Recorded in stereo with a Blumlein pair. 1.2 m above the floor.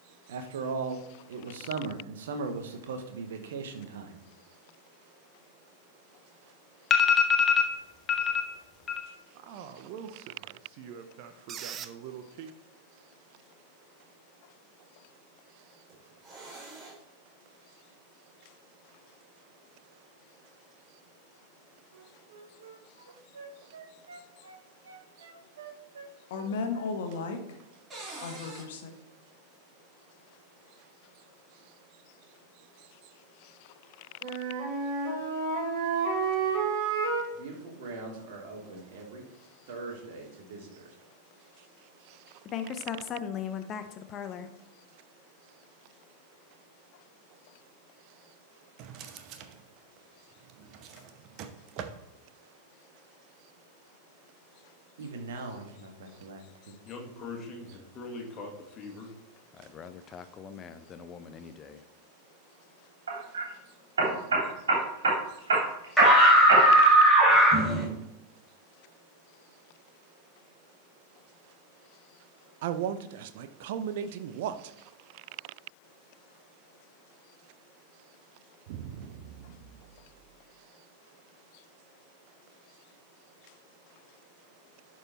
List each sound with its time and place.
0.3 s a man speaking: 60° right, 1.2 m
6.9 s an alarm: 25° left, 1.0 m
9.3 s a man speaking: 45° right, 0.7 m
11.5 s a squeak: 25° right, 0.6 m
15.9 s a hiss: 20° right, 4.5 m
21.9 s a flute: 65° right, 1.3 m
26.3 s a woman speaking: 55° left, 1.4 m
27.9 s a cupboard door: 20° right, 3.5 m
34.2 s a flute: 40° right, 3 m
37.3 s a man speaking: 50° right, 2.5 m
42.5 s a woman speaking: 30° left, 0.8 m
48.8 s a drawer: 40° right, 0.8 m
55.0 s a man speaking: 60° right, 1.7 m
56.9 s a man speaking: 30° left, 1.9 m
59.5 s a man speaking: 25° left, 0.7 m
63.1 s hammering: 70° right, 3 m
66.0 s a scream: straight ahead, 5 m
72.6 s a man speaking: 55° right, 0.6 m
78.7 s an explosion: 50° right, 0.8 m